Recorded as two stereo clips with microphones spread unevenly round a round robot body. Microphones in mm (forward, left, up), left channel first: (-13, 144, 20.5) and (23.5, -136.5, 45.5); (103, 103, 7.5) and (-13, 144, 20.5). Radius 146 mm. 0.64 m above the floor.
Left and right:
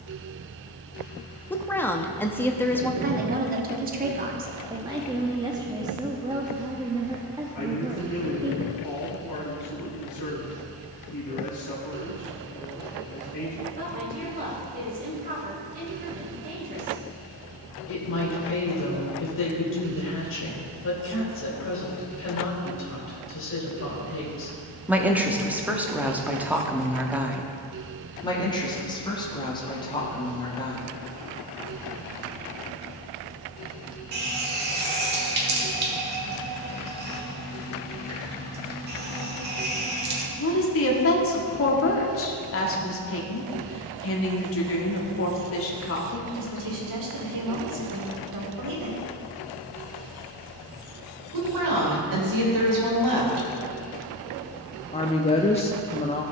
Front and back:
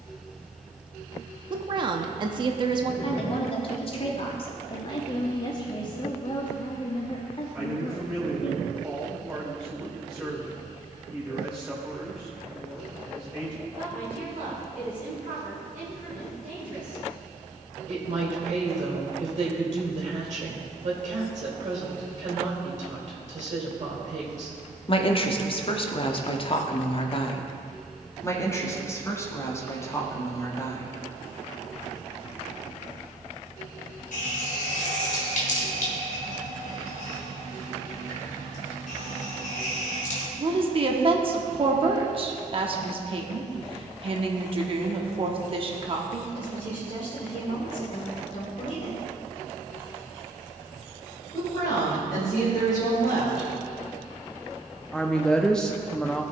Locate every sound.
1.5 s a woman speaking: 165° left, 0.7 m
3.0 s a woman speaking: 25° right, 1.2 m
4.7 s a woman speaking: 5° right, 0.8 m
7.5 s a man speaking: 90° left, 3 m
13.8 s a woman speaking: 145° right, 3.5 m
17.9 s a woman speaking: 140° left, 2.5 m
24.9 s a woman speaking: 5° left, 1.0 m
28.2 s a woman speaking: 35° left, 1.4 m
34.1 s a running tap: 25° right, 1.6 m
40.4 s a woman speaking: 120° left, 1.5 m
46.3 s a woman speaking: 70° right, 2.5 m
51.3 s a woman speaking: 90° right, 3 m
54.9 s a woman speaking: 55° left, 0.6 m